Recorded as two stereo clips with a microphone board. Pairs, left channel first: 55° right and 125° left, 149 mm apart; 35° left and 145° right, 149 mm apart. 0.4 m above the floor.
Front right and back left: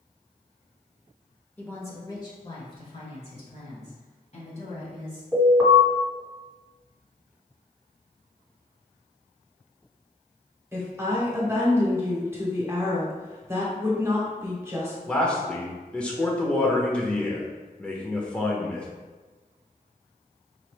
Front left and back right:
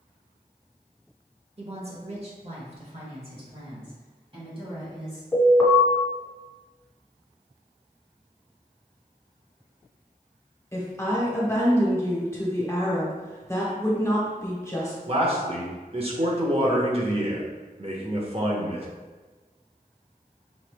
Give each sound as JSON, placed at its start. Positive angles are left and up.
{"t": 1.6, "sound": "a woman speaking", "azimuth_deg": -130, "distance_m": 1.0}
{"t": 5.3, "sound": "an alarm", "azimuth_deg": 85, "distance_m": 1.5}
{"t": 10.7, "sound": "a woman speaking", "azimuth_deg": 80, "distance_m": 1.1}
{"t": 15.1, "sound": "a man speaking", "azimuth_deg": -135, "distance_m": 1.0}